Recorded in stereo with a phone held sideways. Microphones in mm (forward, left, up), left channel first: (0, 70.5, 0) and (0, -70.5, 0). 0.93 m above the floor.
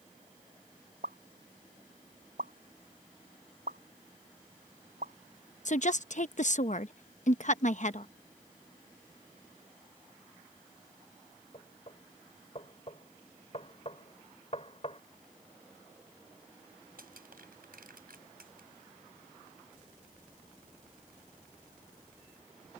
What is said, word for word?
So just take the sword and cut my head off.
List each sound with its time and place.
1.0 s a pop: 80° right
5.7 s a woman speaking: 55° left (ahead or behind)
11.5 s knocking: 45° left (ahead or behind)
17.0 s crushing: 85° right